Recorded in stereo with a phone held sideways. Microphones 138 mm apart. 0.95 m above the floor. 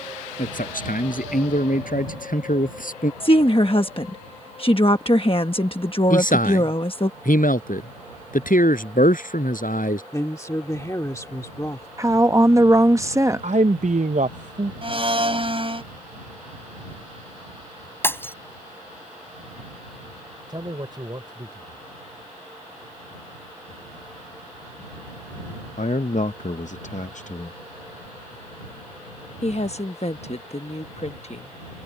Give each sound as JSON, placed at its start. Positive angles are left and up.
{"t": 0.4, "sound": "a man speaking", "side_deg": 85}
{"t": 3.2, "sound": "a woman speaking", "side_deg": 40}
{"t": 6.1, "sound": "a man speaking", "side_deg": 85}
{"t": 10.1, "sound": "a woman speaking", "side_deg": 25}
{"t": 12.0, "sound": "a woman speaking", "side_deg": -20}
{"t": 13.4, "sound": "a man speaking", "side_deg": -60}
{"t": 14.8, "sound": "a blender", "side_deg": -45}
{"t": 18.0, "sound": "breaking glass", "side_deg": 15}
{"t": 20.5, "sound": "a man speaking", "side_deg": -35}
{"t": 25.8, "sound": "a man speaking", "side_deg": 65}
{"t": 29.4, "sound": "a woman speaking", "side_deg": 50}